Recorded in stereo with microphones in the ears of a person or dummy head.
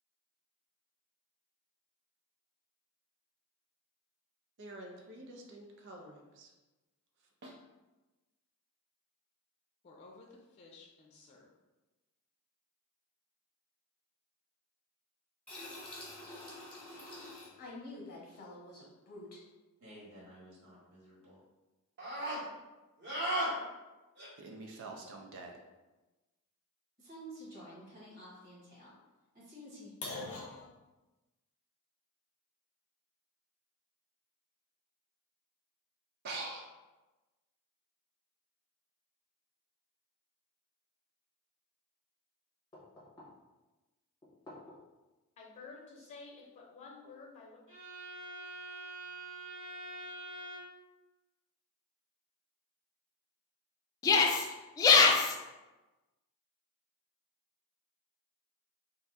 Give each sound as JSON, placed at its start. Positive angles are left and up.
{"t": 4.6, "sound": "a woman speaking", "side_deg": -65, "distance_m": 0.6}
{"t": 7.4, "sound": "a snare drum", "side_deg": -55, "distance_m": 0.6}
{"t": 9.8, "sound": "a woman speaking", "side_deg": 35, "distance_m": 0.5}
{"t": 15.5, "sound": "a running tap", "side_deg": 5, "distance_m": 1.2}
{"t": 17.6, "sound": "a woman speaking", "side_deg": 55, "distance_m": 0.9}
{"t": 19.8, "sound": "a man speaking", "side_deg": -75, "distance_m": 1.5}
{"t": 22.0, "sound": "a scream", "side_deg": -55, "distance_m": 1.3}
{"t": 24.4, "sound": "a man speaking", "side_deg": -70, "distance_m": 0.5}
{"t": 27.0, "sound": "a woman speaking", "side_deg": -45, "distance_m": 1.6}
{"t": 30.0, "sound": "a clunk", "side_deg": 45, "distance_m": 0.9}
{"t": 36.2, "sound": "breathing", "side_deg": -60, "distance_m": 0.6}
{"t": 42.7, "sound": "knocking", "side_deg": 20, "distance_m": 0.8}
{"t": 45.4, "sound": "a woman speaking", "side_deg": 45, "distance_m": 0.8}
{"t": 47.7, "sound": "a violin", "side_deg": -30, "distance_m": 1.8}
{"t": 54.0, "sound": "a shout", "side_deg": 20, "distance_m": 0.5}